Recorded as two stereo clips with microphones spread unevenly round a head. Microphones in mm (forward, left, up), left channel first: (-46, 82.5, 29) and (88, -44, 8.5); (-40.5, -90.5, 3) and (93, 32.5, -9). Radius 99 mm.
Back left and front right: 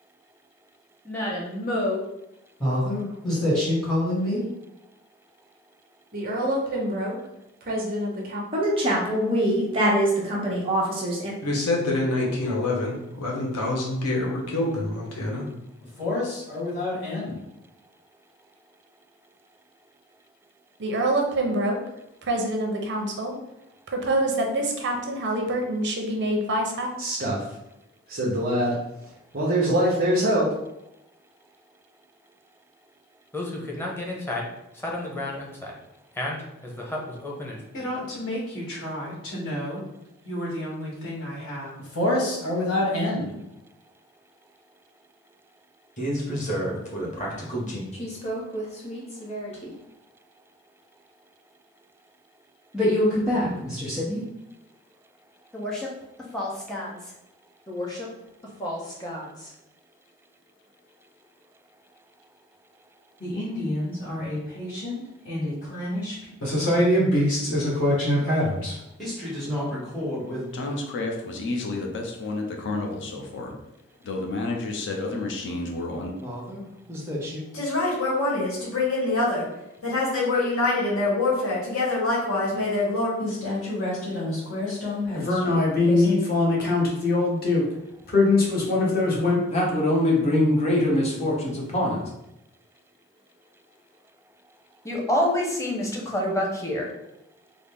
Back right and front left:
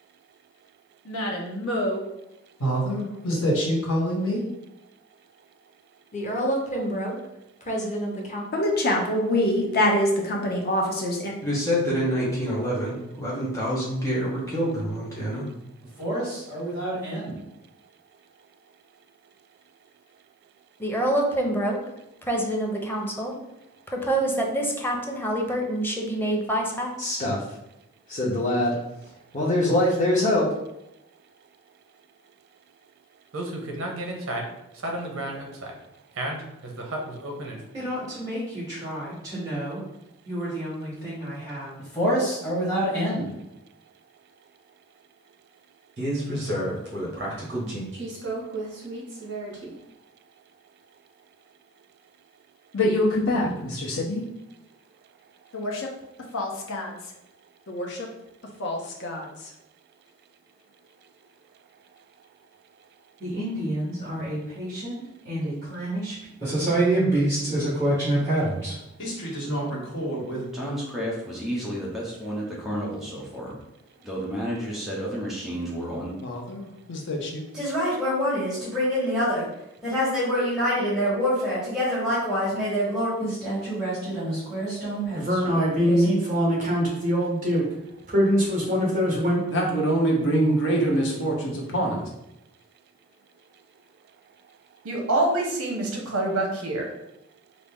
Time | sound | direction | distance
1.1 | a woman speaking | 135° right | 1.0 m
2.6 | a man speaking | 135° right | 1.5 m
6.1 | a woman speaking | 85° right | 0.9 m
8.5 | a woman speaking | 110° right | 0.8 m
11.4 | a man speaking | 145° left | 1.0 m
15.8 | a man speaking | 115° left | 2.0 m
20.8 | a woman speaking | 55° right | 0.7 m
27.0 | a man speaking | 85° right | 0.7 m
33.3 | a man speaking | 60° left | 0.8 m
37.7 | a woman speaking | 120° left | 1.5 m
41.8 | a man speaking | 150° left | 1.2 m
46.0 | a man speaking | 85° left | 1.3 m
47.9 | a woman speaking | 80° left | 1.2 m
52.7 | a woman speaking | 130° right | 0.8 m
55.5 | a woman speaking | 135° right | 0.7 m
57.7 | a woman speaking | 155° right | 0.6 m
63.2 | a woman speaking | 95° left | 1.4 m
66.4 | a man speaking | 120° left | 1.4 m
69.0 | a man speaking | 135° right | 1.2 m
70.5 | a man speaking | 130° left | 0.7 m
76.2 | a man speaking | 125° right | 0.7 m
77.5 | a woman speaking | 130° left | 1.3 m
83.2 | a woman speaking | 120° left | 1.8 m
85.1 | a man speaking | 95° left | 1.2 m
89.5 | a man speaking | 165° right | 0.8 m
94.8 | a woman speaking | 60° left | 0.8 m